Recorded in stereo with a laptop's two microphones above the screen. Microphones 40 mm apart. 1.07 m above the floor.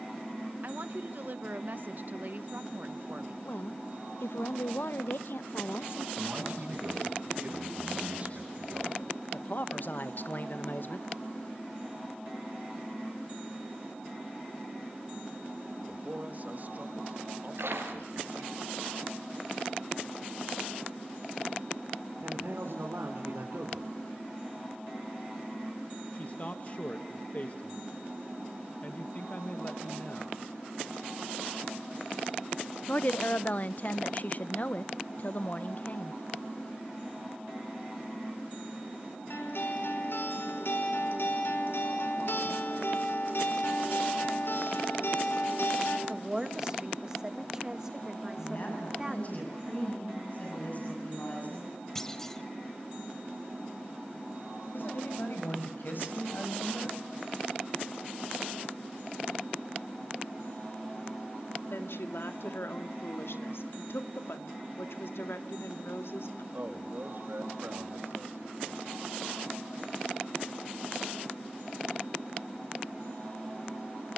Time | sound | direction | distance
0.6 | a woman speaking | 50° right (ahead or behind) | 0.8 m
3.4 | a woman speaking | 65° left (ahead or behind) | 0.8 m
6.2 | a man speaking | 30° right (ahead or behind) | 9 m
9.3 | a man speaking | 55° left (ahead or behind) | 1.3 m
15.9 | a man speaking | 45° right (ahead or behind) | 1.9 m
17.6 | a splash | 80° right | 6 m
22.2 | a man speaking | 85° right | 3.5 m
26.1 | a man speaking | 40° left (ahead or behind) | 1.3 m
32.9 | a woman speaking | 45° left (ahead or behind) | 0.7 m
39.3 | a guitar | 65° left (ahead or behind) | 4.5 m
46.1 | a woman speaking | 15° right (ahead or behind) | 1.7 m
48.4 | a woman speaking | 40° left (ahead or behind) | 7 m
52.0 | a clunk | 10° left (ahead or behind) | 1.1 m
54.7 | a woman speaking | 55° left (ahead or behind) | 7.5 m
61.7 | a woman speaking | 75° left (ahead or behind) | 1.9 m
66.5 | a man speaking | 55° right (ahead or behind) | 2 m